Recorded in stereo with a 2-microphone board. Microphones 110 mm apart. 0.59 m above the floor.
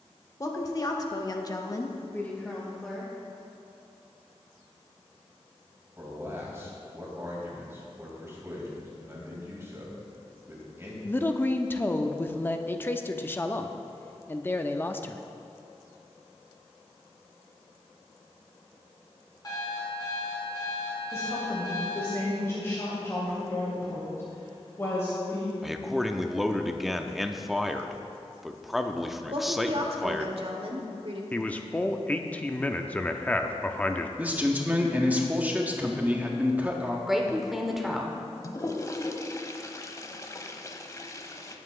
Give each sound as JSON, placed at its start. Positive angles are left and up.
{"t": 0.4, "sound": "a woman speaking", "side_deg": 30, "distance_m": 1.6}
{"t": 6.0, "sound": "a man speaking", "side_deg": -25, "distance_m": 3.5}
{"t": 11.1, "sound": "a woman speaking", "side_deg": 20, "distance_m": 0.7}
{"t": 12.7, "sound": "a man speaking", "side_deg": 20, "distance_m": 0.6}
{"t": 19.4, "sound": "an alarm clock", "side_deg": 35, "distance_m": 3.5}
{"t": 21.1, "sound": "a woman speaking", "side_deg": 25, "distance_m": 2.5}
{"t": 25.6, "sound": "a man speaking", "side_deg": 0, "distance_m": 0.6}
{"t": 29.3, "sound": "a woman speaking", "side_deg": -60, "distance_m": 1.6}
{"t": 31.3, "sound": "a man speaking", "side_deg": 15, "distance_m": 0.7}
{"t": 34.2, "sound": "a man speaking", "side_deg": -15, "distance_m": 1.2}
{"t": 37.1, "sound": "a woman speaking", "side_deg": -5, "distance_m": 1.4}
{"t": 38.4, "sound": "a toilet flushing", "side_deg": 30, "distance_m": 0.8}